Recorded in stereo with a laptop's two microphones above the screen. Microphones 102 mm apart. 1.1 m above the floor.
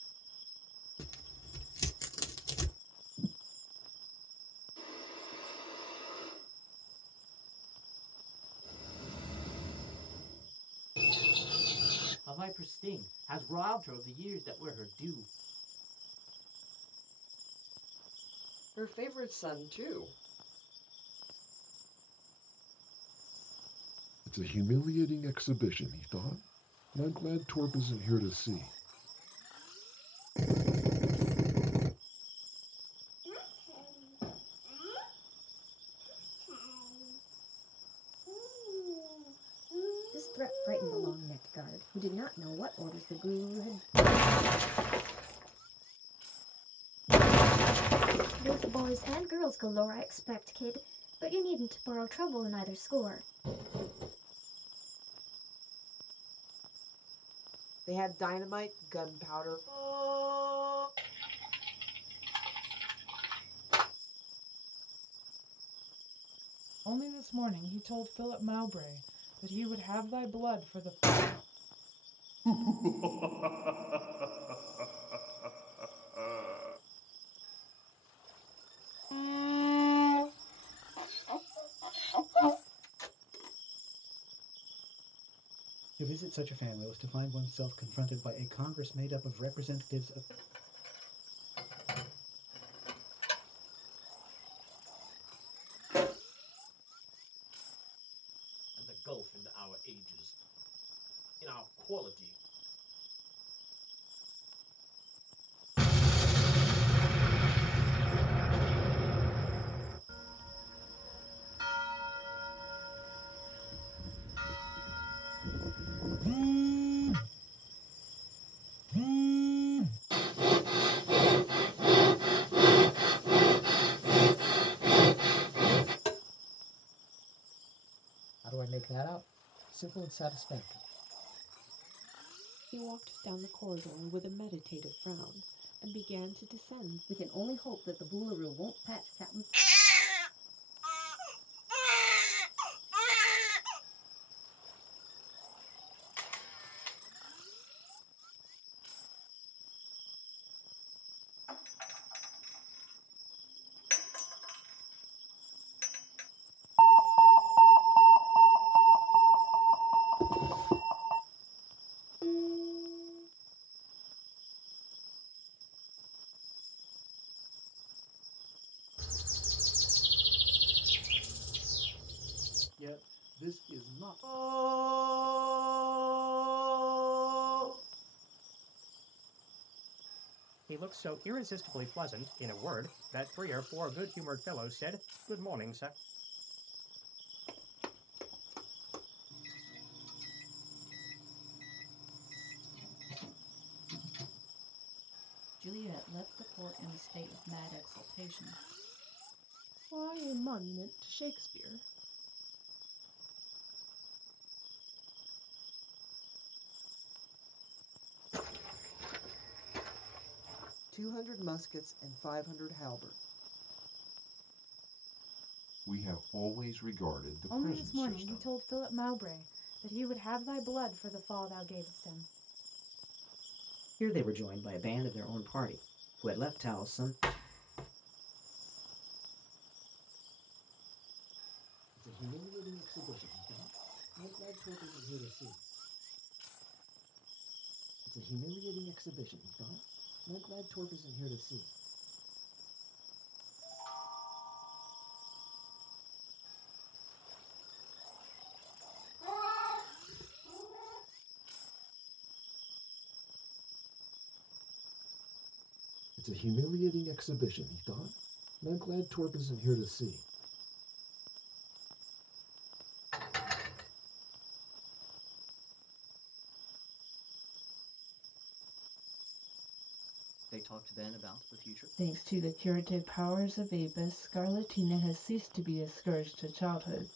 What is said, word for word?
A viper's sting has robbed her of the years that were her due. Her favorite son, too. It's a humiliating exhibition, he thought, and I'm glad Torp isn't here to see. This threat frightened the long-necked guard, who did not know what orders the guru had. Both boys and girls galore, I expect, kid, but you needn't borrow trouble in either score. They had dynamite, gunpowder. Oh. Only this morning he told Philip Mowbray that he would have thy blood for the... To visit such a family was to find oneself confronted by a Congress made up of representatives of... And the gulf into our ages, in our quality. How do I make that out? Simple and satisfactory. He walked down the corridor with a meditative frown and began to descend. We can only hope that the Boolaroo won't patch Captain... Yet, this is not... Oh! He looked so irresistibly pleasant, in a word, that three or four good-humored fellows said, "Good morning, sir." Juliet left the court in a state of mad exultation. Why a monument to Shakespeare? Two hundred muskets and five hundred halberd. We have always regarded the Only prison this morning system. He told Philip Mowbray that he would have thy blood for the fall thou gavest him. Here they were joined by a band of their own party, who had left Taos some... It's a humiliating exhibition, he thought, and I'm glad Torp isn't here to see. It's a humiliating exhibition, he thought, and I'm glad Torp isn't here to see. It's a humiliating exhibition, he thought, and I'm glad Torp isn't here to see. They talked then about the future. Thanks to the curative powers of Apis, Scarlatina has ceased to be a scourge to childhood.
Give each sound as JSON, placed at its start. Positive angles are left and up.
{"t": 1.0, "sound": "tearing paper", "side_deg": 30, "distance_m": 0.7}
{"t": 3.2, "sound": "a thud", "side_deg": 15, "distance_m": 1.3}
{"t": 4.8, "sound": "breathing", "side_deg": 45, "distance_m": 0.8}
{"t": 11.0, "sound": "a bird", "side_deg": 45, "distance_m": 0.6}
{"t": 12.3, "sound": "a man speaking", "side_deg": -15, "distance_m": 1.2}
{"t": 18.8, "sound": "a woman speaking", "side_deg": 50, "distance_m": 1.0}
{"t": 24.3, "sound": "a man speaking", "side_deg": 15, "distance_m": 0.6}
{"t": 30.4, "sound": "a drill", "side_deg": -25, "distance_m": 0.8}
{"t": 33.2, "sound": "a child speaking", "side_deg": 60, "distance_m": 1.2}
{"t": 40.1, "sound": "a woman speaking", "side_deg": 30, "distance_m": 1.0}
{"t": 43.9, "sound": "an explosion", "side_deg": 15, "distance_m": 0.6}
{"t": 48.4, "sound": "a woman speaking", "side_deg": -5, "distance_m": 1.3}
{"t": 53.4, "sound": "crumpling", "side_deg": -50, "distance_m": 1.4}
{"t": 57.9, "sound": "a woman speaking", "side_deg": 10, "distance_m": 0.9}
{"t": 59.7, "sound": "singing", "side_deg": -20, "distance_m": 1.0}
{"t": 61.0, "sound": "typing on a keyboard", "side_deg": -40, "distance_m": 0.7}
{"t": 66.8, "sound": "a woman speaking", "side_deg": -65, "distance_m": 0.9}
{"t": 71.0, "sound": "a gunshot", "side_deg": 25, "distance_m": 0.5}
{"t": 72.5, "sound": "laughter", "side_deg": -15, "distance_m": 0.8}
{"t": 79.1, "sound": "a shout", "side_deg": 65, "distance_m": 0.5}
{"t": 82.8, "sound": "tape being pulled", "side_deg": 30, "distance_m": 0.7}
{"t": 86.0, "sound": "a man speaking", "side_deg": -70, "distance_m": 0.9}
{"t": 90.3, "sound": "dishes clattering", "side_deg": 65, "distance_m": 0.7}
{"t": 95.9, "sound": "a pop", "side_deg": -30, "distance_m": 1.0}
{"t": 98.8, "sound": "a man speaking", "side_deg": -5, "distance_m": 1.3}
{"t": 105.8, "sound": "an explosion", "side_deg": 0, "distance_m": 1.5}
{"t": 110.1, "sound": "a bell", "side_deg": -35, "distance_m": 1.0}
{"t": 116.2, "sound": "a phone buzzing", "side_deg": -15, "distance_m": 1.2}
{"t": 120.1, "sound": "breathing", "side_deg": -45, "distance_m": 0.9}
{"t": 126.0, "sound": "tapping", "side_deg": 75, "distance_m": 0.9}
{"t": 128.4, "sound": "a man speaking", "side_deg": 45, "distance_m": 0.8}
{"t": 132.7, "sound": "a woman speaking", "side_deg": -65, "distance_m": 0.5}
{"t": 137.1, "sound": "a woman speaking", "side_deg": 30, "distance_m": 1.0}
{"t": 139.5, "sound": "a baby crying", "side_deg": -10, "distance_m": 1.0}
{"t": 146.2, "sound": "a camera shutter", "side_deg": 20, "distance_m": 0.6}
{"t": 151.5, "sound": "a doorbell", "side_deg": 20, "distance_m": 0.7}
{"t": 156.8, "sound": "an alarm", "side_deg": -20, "distance_m": 0.5}
{"t": 160.2, "sound": "a zipper", "side_deg": 40, "distance_m": 0.9}
{"t": 162.2, "sound": "dishes clattering", "side_deg": 10, "distance_m": 0.7}
{"t": 169.0, "sound": "a bird", "side_deg": -20, "distance_m": 0.9}
{"t": 172.8, "sound": "a man speaking", "side_deg": -50, "distance_m": 0.9}
{"t": 174.2, "sound": "singing", "side_deg": -25, "distance_m": 0.5}
{"t": 180.7, "sound": "a man speaking", "side_deg": -35, "distance_m": 0.5}
{"t": 187.5, "sound": "running footsteps", "side_deg": -10, "distance_m": 1.2}
{"t": 189.3, "sound": "a microwave", "side_deg": -65, "distance_m": 1.3}
{"t": 195.6, "sound": "a woman speaking", "side_deg": -65, "distance_m": 1.4}
{"t": 199.9, "sound": "a woman speaking", "side_deg": -45, "distance_m": 0.6}
{"t": 208.3, "sound": "footsteps", "side_deg": -25, "distance_m": 1.1}
{"t": 210.9, "sound": "a woman speaking", "side_deg": 35, "distance_m": 0.5}
{"t": 215.9, "sound": "a man speaking", "side_deg": 60, "distance_m": 1.3}
{"t": 217.5, "sound": "a woman speaking", "side_deg": 25, "distance_m": 0.6}
{"t": 224.0, "sound": "a man speaking", "side_deg": 15, "distance_m": 0.7}
{"t": 227.2, "sound": "a door slam", "side_deg": 0, "distance_m": 1.4}
{"t": 232.0, "sound": "a man speaking", "side_deg": -45, "distance_m": 1.0}
{"t": 238.1, "sound": "a man speaking", "side_deg": -40, "distance_m": 0.7}
{"t": 243.6, "sound": "a chime", "side_deg": 10, "distance_m": 0.8}
{"t": 249.2, "sound": "a cat meowing", "side_deg": 45, "distance_m": 0.9}
{"t": 256.2, "sound": "a man speaking", "side_deg": -40, "distance_m": 0.9}
{"t": 263.1, "sound": "dishes clattering", "side_deg": 5, "distance_m": 1.0}
{"t": 270.5, "sound": "a man speaking", "side_deg": 10, "distance_m": 0.6}
{"t": 272.0, "sound": "a woman speaking", "side_deg": -5, "distance_m": 1.3}